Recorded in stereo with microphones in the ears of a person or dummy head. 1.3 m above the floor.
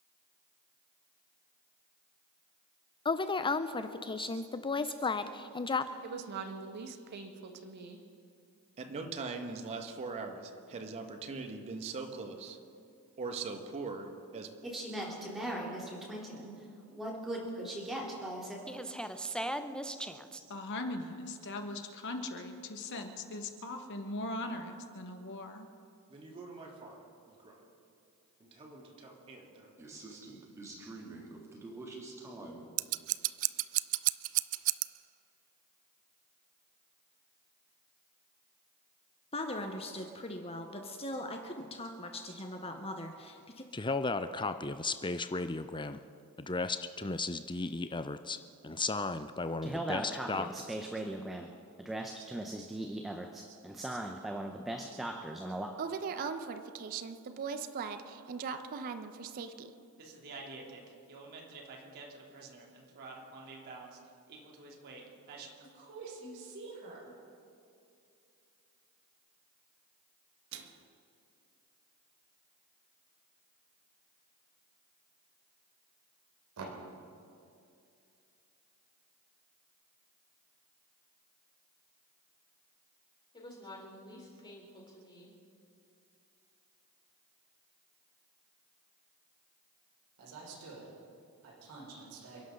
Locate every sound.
3.0 s a woman speaking: 25° left (ahead or behind), 0.6 m
6.0 s a woman speaking: 55° right (ahead or behind), 1.6 m
8.8 s a man speaking: 35° right (ahead or behind), 1.9 m
14.6 s a woman speaking: 5° right (ahead or behind), 3.5 m
18.7 s a woman speaking: centre (ahead or behind), 0.7 m
20.5 s a woman speaking: 60° left (ahead or behind), 1.7 m
26.1 s a man speaking: 30° right (ahead or behind), 3.5 m
29.8 s a man speaking: 15° right (ahead or behind), 3 m
32.8 s scissors: 40° right (ahead or behind), 0.6 m
39.3 s a woman speaking: 30° left (ahead or behind), 1.1 m
43.7 s a man speaking: 20° left (ahead or behind), 0.5 m
49.6 s a man speaking: centre (ahead or behind), 0.9 m
55.8 s a woman speaking: 50° right (ahead or behind), 1.1 m
60.0 s a man speaking: 55° right (ahead or behind), 3.5 m
65.6 s a woman speaking: 60° right (ahead or behind), 6 m
70.5 s a microwave: 65° right (ahead or behind), 1.5 m
76.6 s knocking: 75° right (ahead or behind), 3 m
83.3 s a woman speaking: 25° left (ahead or behind), 3.5 m
90.2 s a man speaking: 85° right, 6 m